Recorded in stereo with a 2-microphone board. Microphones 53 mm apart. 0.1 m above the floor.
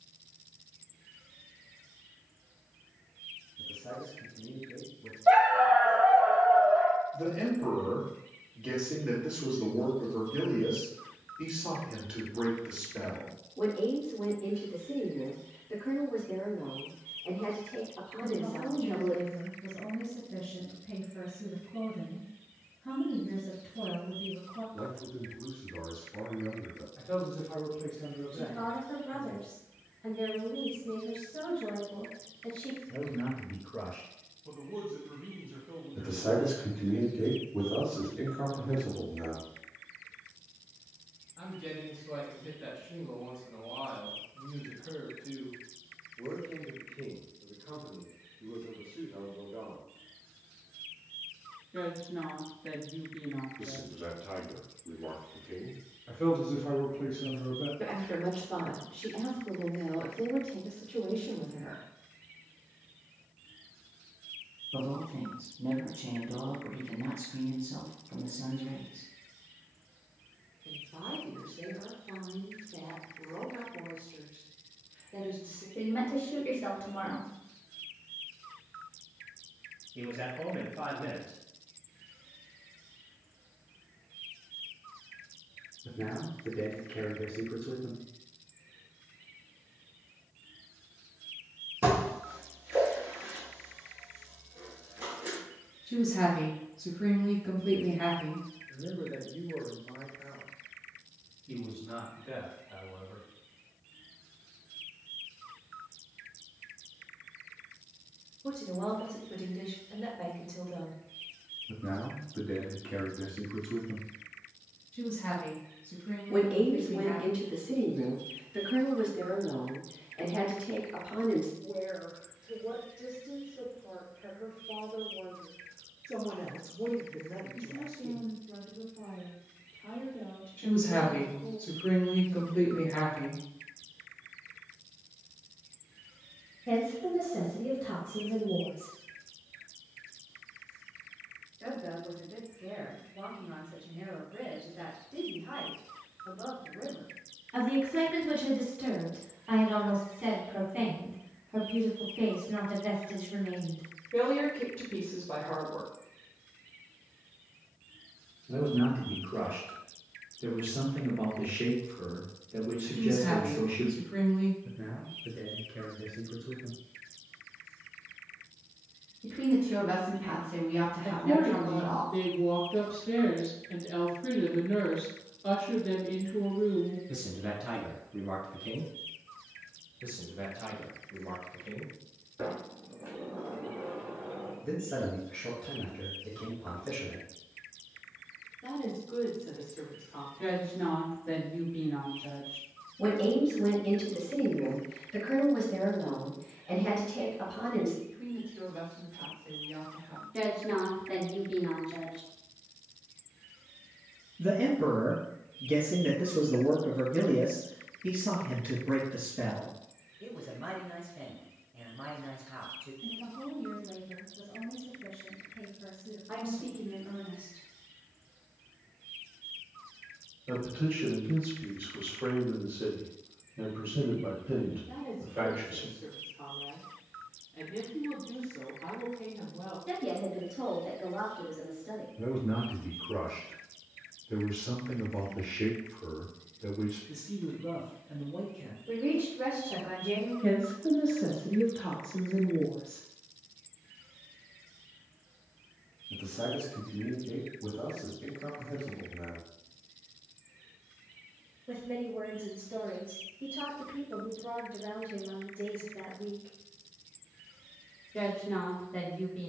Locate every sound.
3.6 s a man speaking: 15° left (ahead or behind), 1.7 m
5.3 s a dog barking: 25° right (ahead or behind), 0.6 m
7.1 s a man speaking: 20° right (ahead or behind), 1.8 m
13.6 s a woman speaking: 50° left (ahead or behind), 1.6 m
18.2 s a woman speaking: 10° left (ahead or behind), 1.5 m
24.7 s a man speaking: 20° left (ahead or behind), 1.7 m
27.0 s a man speaking: 10° left (ahead or behind), 1.3 m
28.3 s a woman speaking: 20° left (ahead or behind), 1.6 m
32.9 s a man speaking: 20° left (ahead or behind), 1.8 m
34.5 s a man speaking: 35° right (ahead or behind), 1.5 m
36.0 s a man speaking: 5° left (ahead or behind), 1.6 m
41.4 s a man speaking: 10° right (ahead or behind), 1.9 m
46.2 s a man speaking: 45° right (ahead or behind), 1.5 m
51.7 s a woman speaking: 5° right (ahead or behind), 1.1 m
53.6 s a man speaking: 15° right (ahead or behind), 1.1 m
56.1 s a man speaking: 20° left (ahead or behind), 1.3 m
57.8 s a woman speaking: 20° left (ahead or behind), 1.6 m
64.7 s a man speaking: 50° right (ahead or behind), 1.8 m
70.7 s a woman speaking: 35° right (ahead or behind), 1.3 m
75.8 s a woman speaking: 40° left (ahead or behind), 1.6 m
80.0 s a man speaking: 35° right (ahead or behind), 1.6 m
85.8 s a man speaking: 20° left (ahead or behind), 1.5 m
91.8 s dishes clattering: 40° right (ahead or behind), 1.4 m
95.9 s a woman speaking: 5° left (ahead or behind), 1.6 m
98.7 s a man speaking: 45° left (ahead or behind), 2.0 m
101.5 s a man speaking: centre (ahead or behind), 1.9 m
108.4 s a woman speaking: 15° left (ahead or behind), 1.2 m
111.7 s a man speaking: 5° left (ahead or behind), 1.1 m
114.9 s a woman speaking: 35° left (ahead or behind), 1.9 m
116.3 s a woman speaking: 20° right (ahead or behind), 1.1 m
121.6 s a woman speaking: 15° right (ahead or behind), 1.7 m
126.1 s a woman speaking: 20° right (ahead or behind), 1.6 m
127.5 s a woman speaking: 40° left (ahead or behind), 1.9 m
130.6 s a woman speaking: 40° left (ahead or behind), 1.7 m
136.7 s a woman speaking: 30° left (ahead or behind), 1.7 m
141.6 s a woman speaking: 25° right (ahead or behind), 1.2 m
147.5 s a woman speaking: 25° right (ahead or behind), 2.0 m
154.1 s a woman speaking: 40° left (ahead or behind), 1.9 m
158.5 s a man speaking: 40° right (ahead or behind), 1.7 m
162.9 s a woman speaking: 20° left (ahead or behind), 1.8 m
164.6 s a man speaking: centre (ahead or behind), 1.1 m
169.2 s a woman speaking: 30° right (ahead or behind), 1.5 m
171.0 s a woman speaking: 25° left (ahead or behind), 1.4 m
177.1 s a man speaking: 15° right (ahead or behind), 1.4 m
180.0 s a man speaking: 35° right (ahead or behind), 1.3 m
182.4 s a sliding door: 40° right (ahead or behind), 1.6 m
184.6 s a man speaking: 20° left (ahead or behind), 1.7 m
188.6 s a woman speaking: 20° left (ahead or behind), 1.7 m
190.4 s a woman speaking: 30° left (ahead or behind), 1.9 m
193.0 s a woman speaking: 10° left (ahead or behind), 1.7 m
198.0 s a woman speaking: 30° right (ahead or behind), 1.6 m
200.3 s a woman speaking: 15° right (ahead or behind), 1.3 m
204.4 s a man speaking: 35° right (ahead or behind), 1.7 m
210.2 s a man speaking: 20° right (ahead or behind), 1.3 m
213.0 s a woman speaking: 20° left (ahead or behind), 1.6 m
216.3 s a woman speaking: 30° right (ahead or behind), 1.4 m
220.5 s a man speaking: 45° right (ahead or behind), 1.8 m
224.9 s a woman speaking: 40° left (ahead or behind), 1.8 m
229.9 s a woman speaking: 5° right (ahead or behind), 1.3 m
232.2 s a man speaking: 20° left (ahead or behind), 1.7 m
237.1 s a man speaking: 5° left (ahead or behind), 1.6 m
238.9 s a woman speaking: 35° right (ahead or behind), 1.9 m
240.4 s a woman speaking: 15° left (ahead or behind), 1.1 m
246.1 s a man speaking: 15° left (ahead or behind), 1.8 m
251.7 s a woman speaking: 40° right (ahead or behind), 1.4 m
258.1 s a woman speaking: 30° left (ahead or behind), 1.4 m